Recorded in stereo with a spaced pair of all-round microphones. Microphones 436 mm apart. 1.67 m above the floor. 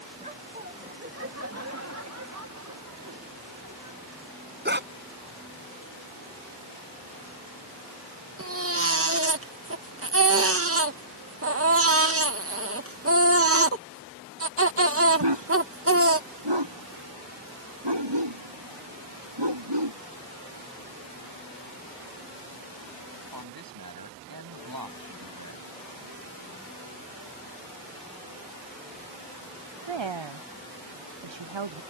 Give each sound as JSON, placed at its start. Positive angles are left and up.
{"t": 0.2, "sound": "laughter", "side_deg": -15}
{"t": 4.7, "sound": "a dog barking", "side_deg": -25}
{"t": 8.4, "sound": "a baby crying", "side_deg": -30}
{"t": 15.2, "sound": "a dog barking", "side_deg": -75}
{"t": 23.2, "sound": "a man speaking", "side_deg": -50}
{"t": 29.9, "sound": "a woman speaking", "side_deg": -80}